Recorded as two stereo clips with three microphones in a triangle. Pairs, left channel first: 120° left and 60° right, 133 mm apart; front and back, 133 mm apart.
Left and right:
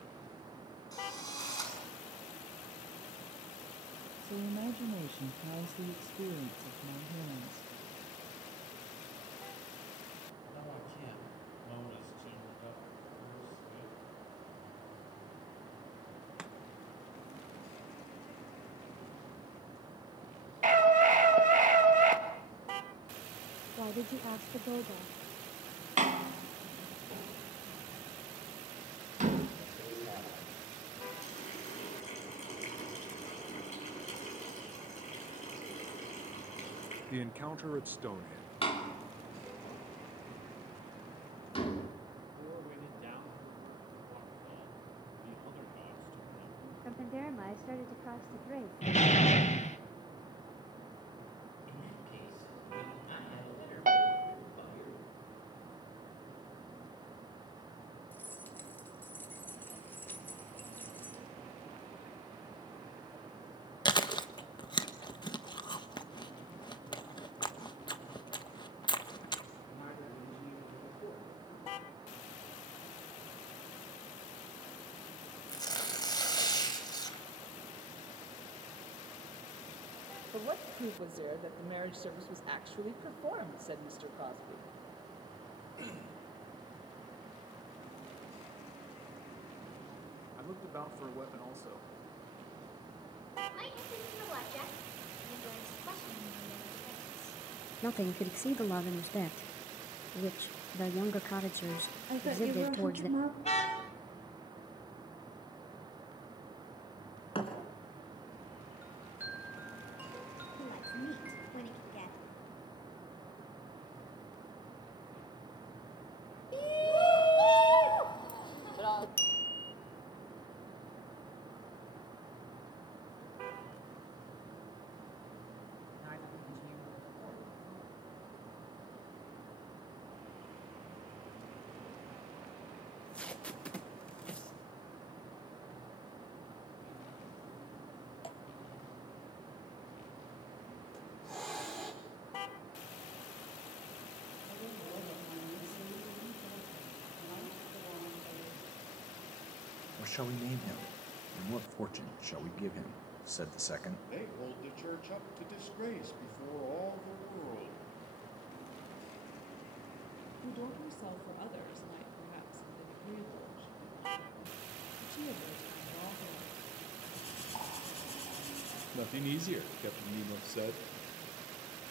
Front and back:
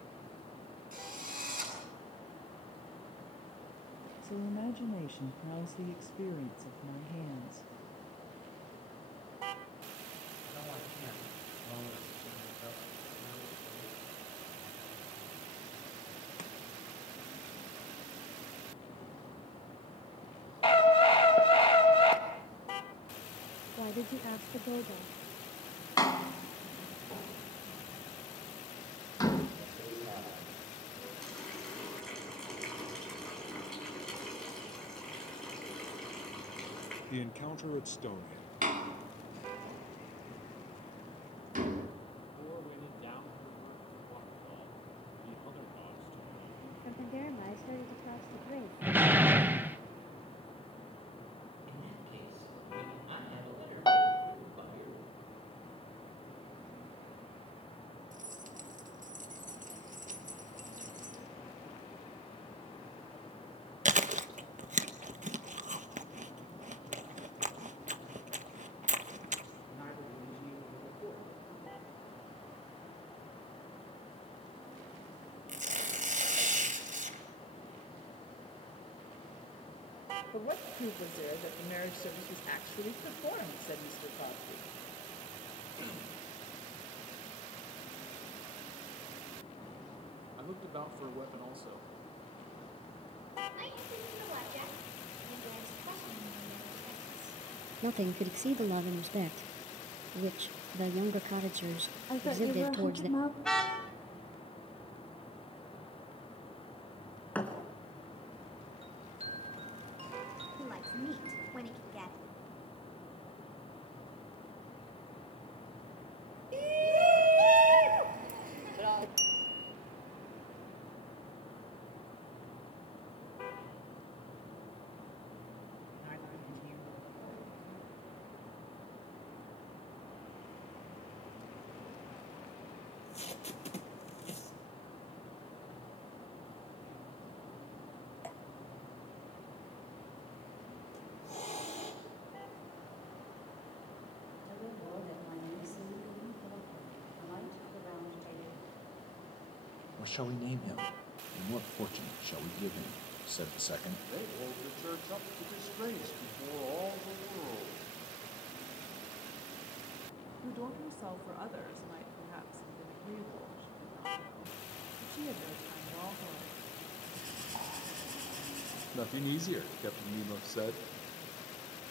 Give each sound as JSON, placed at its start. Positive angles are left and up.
{"t": 0.9, "sound": "a drill", "azimuth_deg": -175, "distance_m": 9.0}
{"t": 4.2, "sound": "a woman speaking", "azimuth_deg": -30, "distance_m": 0.8}
{"t": 10.5, "sound": "a man speaking", "azimuth_deg": 90, "distance_m": 9.5}
{"t": 16.4, "sound": "chopping", "azimuth_deg": 25, "distance_m": 1.7}
{"t": 20.6, "sound": "a scream", "azimuth_deg": -45, "distance_m": 1.8}
{"t": 23.8, "sound": "a woman speaking", "azimuth_deg": -15, "distance_m": 0.7}
{"t": 26.0, "sound": "a door slam", "azimuth_deg": -60, "distance_m": 1.4}
{"t": 29.6, "sound": "a man speaking", "azimuth_deg": -125, "distance_m": 8.5}
{"t": 31.2, "sound": "a running tap", "azimuth_deg": 85, "distance_m": 9.5}
{"t": 37.1, "sound": "a man speaking", "azimuth_deg": 15, "distance_m": 0.6}
{"t": 38.6, "sound": "a door slam", "azimuth_deg": 165, "distance_m": 3.0}
{"t": 42.4, "sound": "a man speaking", "azimuth_deg": -45, "distance_m": 2.5}
{"t": 46.9, "sound": "a woman speaking", "azimuth_deg": 20, "distance_m": 0.8}
{"t": 48.8, "sound": "a door slam", "azimuth_deg": 105, "distance_m": 1.1}
{"t": 51.7, "sound": "a man speaking", "azimuth_deg": 140, "distance_m": 8.0}
{"t": 53.9, "sound": "a piano", "azimuth_deg": -60, "distance_m": 0.7}
{"t": 58.1, "sound": "keys jangling", "azimuth_deg": -165, "distance_m": 1.9}
{"t": 63.9, "sound": "chewing", "azimuth_deg": 170, "distance_m": 1.3}
{"t": 69.7, "sound": "a man speaking", "azimuth_deg": 75, "distance_m": 4.5}
{"t": 75.5, "sound": "tearing paper", "azimuth_deg": 175, "distance_m": 3.0}
{"t": 80.3, "sound": "a woman speaking", "azimuth_deg": -10, "distance_m": 2.5}
{"t": 85.8, "sound": "throat clearing", "azimuth_deg": -120, "distance_m": 3.5}
{"t": 90.4, "sound": "a man speaking", "azimuth_deg": -130, "distance_m": 2.0}
{"t": 93.5, "sound": "a woman speaking", "azimuth_deg": -155, "distance_m": 6.5}
{"t": 97.8, "sound": "a woman speaking", "azimuth_deg": -170, "distance_m": 0.7}
{"t": 102.1, "sound": "a woman speaking", "azimuth_deg": -55, "distance_m": 1.4}
{"t": 103.4, "sound": "a car horn", "azimuth_deg": 85, "distance_m": 4.0}
{"t": 107.3, "sound": "a thud", "azimuth_deg": 80, "distance_m": 3.0}
{"t": 108.8, "sound": "a chime", "azimuth_deg": -135, "distance_m": 2.5}
{"t": 110.6, "sound": "a woman speaking", "azimuth_deg": 90, "distance_m": 2.5}
{"t": 116.5, "sound": "a shout", "azimuth_deg": 175, "distance_m": 0.7}
{"t": 119.2, "sound": "a clink", "azimuth_deg": 165, "distance_m": 0.9}
{"t": 126.0, "sound": "a man speaking", "azimuth_deg": 10, "distance_m": 8.5}
{"t": 132.9, "sound": "tape being pulled", "azimuth_deg": 40, "distance_m": 2.0}
{"t": 138.2, "sound": "dripping", "azimuth_deg": 75, "distance_m": 1.0}
{"t": 140.9, "sound": "a hiss", "azimuth_deg": 35, "distance_m": 5.5}
{"t": 144.4, "sound": "a woman speaking", "azimuth_deg": 70, "distance_m": 9.5}
{"t": 150.0, "sound": "a man speaking", "azimuth_deg": 50, "distance_m": 1.9}
{"t": 154.1, "sound": "a man speaking", "azimuth_deg": 120, "distance_m": 2.5}
{"t": 160.4, "sound": "a woman speaking", "azimuth_deg": 105, "distance_m": 3.0}
{"t": 167.0, "sound": "cutlery clinking", "azimuth_deg": 165, "distance_m": 7.5}
{"t": 168.9, "sound": "a man speaking", "azimuth_deg": -65, "distance_m": 1.6}